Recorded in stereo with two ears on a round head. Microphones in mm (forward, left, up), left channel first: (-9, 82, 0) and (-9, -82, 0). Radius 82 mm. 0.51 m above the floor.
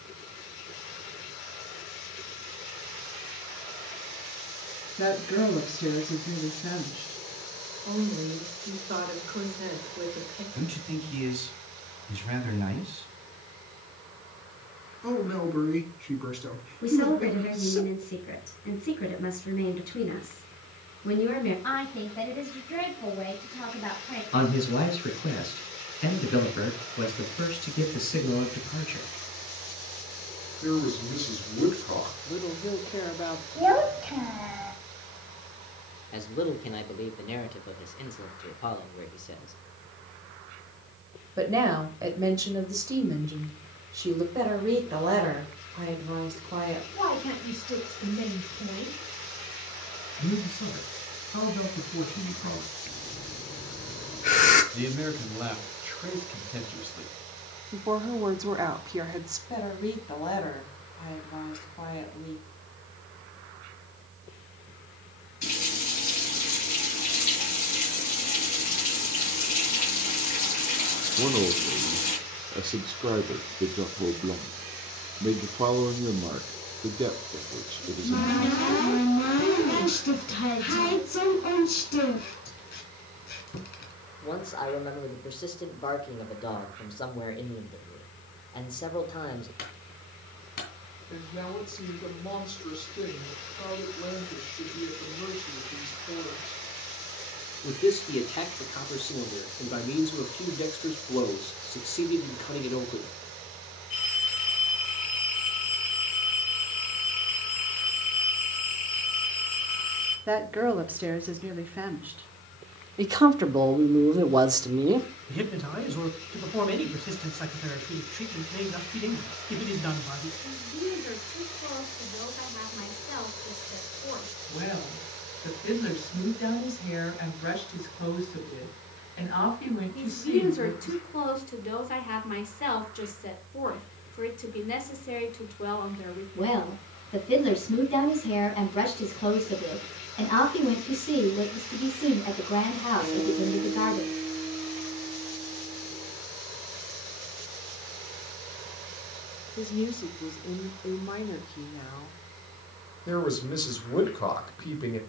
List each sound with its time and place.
5.0 s a woman speaking: 40° left (ahead or behind), 5.5 m
7.8 s a woman speaking: 50° right (ahead or behind), 2.5 m
10.5 s a man speaking: 40° right (ahead or behind), 3 m
15.0 s a man speaking: centre (ahead or behind), 4 m
16.8 s a woman speaking: 55° left (ahead or behind), 5 m
21.6 s a woman speaking: 20° left (ahead or behind), 4.5 m
24.3 s a man speaking: 55° left (ahead or behind), 4.5 m
30.6 s a man speaking: 75° left (ahead or behind), 4 m
32.2 s a woman speaking: 25° left (ahead or behind), 0.8 m
33.5 s a child speaking: 5° right (ahead or behind), 1.6 m
36.1 s a man speaking: 45° left (ahead or behind), 1.2 m
41.4 s a woman speaking: 20° right (ahead or behind), 2 m
44.3 s a woman speaking: 25° right (ahead or behind), 2.5 m
47.0 s a woman speaking: 50° left (ahead or behind), 6 m
50.2 s a man speaking: 60° left (ahead or behind), 5.5 m
52.9 s breathing: 45° left (ahead or behind), 0.9 m
54.7 s a man speaking: 10° right (ahead or behind), 2.5 m
57.7 s a woman speaking: 20° right (ahead or behind), 0.8 m
59.5 s a woman speaking: 30° left (ahead or behind), 2.5 m
65.4 s a running tap: 45° left (ahead or behind), 6 m
71.2 s a man speaking: 25° right (ahead or behind), 0.7 m
77.8 s a cupboard door: 60° left (ahead or behind), 2.5 m
84.2 s a man speaking: 25° left (ahead or behind), 1.6 m
89.6 s a clunk: 55° left (ahead or behind), 2.5 m
91.1 s a woman speaking: 25° left (ahead or behind), 5 m
97.6 s a man speaking: 35° left (ahead or behind), 1.1 m
103.9 s a phone ringing: 45° left (ahead or behind), 6 m
110.3 s a woman speaking: 10° right (ahead or behind), 1.1 m
113.0 s a man speaking: 20° right (ahead or behind), 0.8 m
115.3 s a man speaking: 5° left (ahead or behind), 1.7 m
120.4 s a woman speaking: 65° left (ahead or behind), 2 m
124.5 s a woman speaking: 75° left (ahead or behind), 3.5 m
129.9 s a woman speaking: 45° left (ahead or behind), 1.9 m
136.3 s a woman speaking: 35° left (ahead or behind), 4 m
143.0 s a guitar: 35° right (ahead or behind), 2.5 m
149.6 s a woman speaking: 30° left (ahead or behind), 1.0 m
153.1 s a man speaking: 25° left (ahead or behind), 1.9 m